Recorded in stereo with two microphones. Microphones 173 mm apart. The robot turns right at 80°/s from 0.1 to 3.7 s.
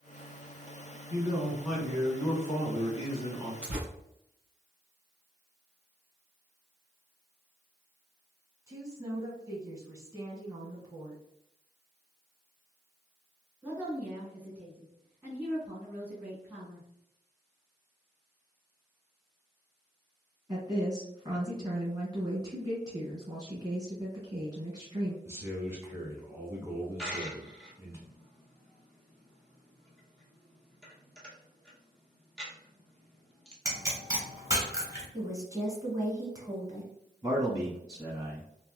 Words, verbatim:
You know, my dear, your father is an optimist. Two snowed-up figures were standing on the porch. La Damière hesitated, and hereupon arose a great clamor. At this, Phronsie turned and wiped away two big tears while she gazed up at the cage in extreme. The sailors carried all the gold and silver into It was just the way he told it. Bartleby, said I,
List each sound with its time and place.
1.1 s a man speaking: 50° right, 1.2 m; by 3.5 s 140° left, 1.2 m
3.6 s tearing paper: 5° right (ahead or behind), 1.7 m; by 3.8 s 10° right (ahead or behind), 1.7 m
8.7 s a woman speaking: 20° right (ahead or behind), 1.3 m
13.6 s a woman speaking: 10° right (ahead or behind), 1.6 m
20.5 s a woman speaking: 25° right (ahead or behind), 1.5 m
25.2 s a man speaking: 15° right (ahead or behind), 1.1 m
27.0 s a dropped coin: 5° left (ahead or behind), 1.1 m
33.6 s a pop: 20° right (ahead or behind), 1.2 m
35.1 s a woman speaking: 20° right (ahead or behind), 1.0 m
37.2 s a man speaking: 20° right (ahead or behind), 1.3 m